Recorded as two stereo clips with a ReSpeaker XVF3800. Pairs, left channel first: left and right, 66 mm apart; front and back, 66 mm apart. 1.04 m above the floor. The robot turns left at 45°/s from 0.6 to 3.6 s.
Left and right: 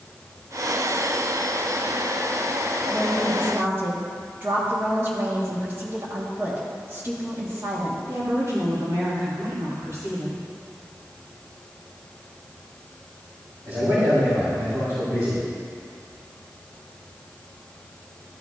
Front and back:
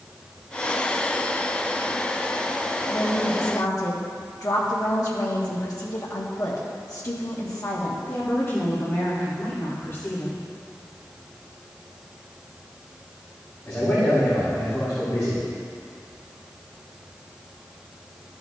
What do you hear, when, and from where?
2.9 s a woman speaking: straight ahead, 1.6 m; by 8.0 s 35° right, 1.6 m
8.1 s a woman speaking: 50° right, 3 m
13.7 s a man speaking: 70° right, 3 m